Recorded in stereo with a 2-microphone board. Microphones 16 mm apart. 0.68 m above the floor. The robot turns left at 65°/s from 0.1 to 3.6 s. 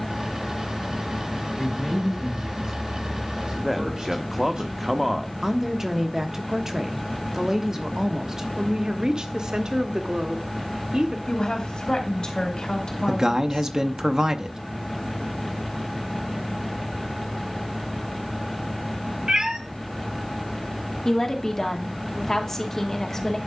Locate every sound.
1.6 s a man speaking: straight ahead, 4 m; by 4.6 s 130° right, 4 m
3.6 s a man speaking: 10° right (ahead or behind), 0.8 m
5.4 s a woman speaking: 25° right (ahead or behind), 1.2 m
8.6 s a woman speaking: 50° right (ahead or behind), 0.8 m
11.3 s a woman speaking: 75° left (ahead or behind), 3 m
13.1 s a man speaking: 35° right (ahead or behind), 0.7 m
19.3 s a cat meowing: 50° right (ahead or behind), 0.9 m
21.1 s a woman speaking: 35° left (ahead or behind), 1.5 m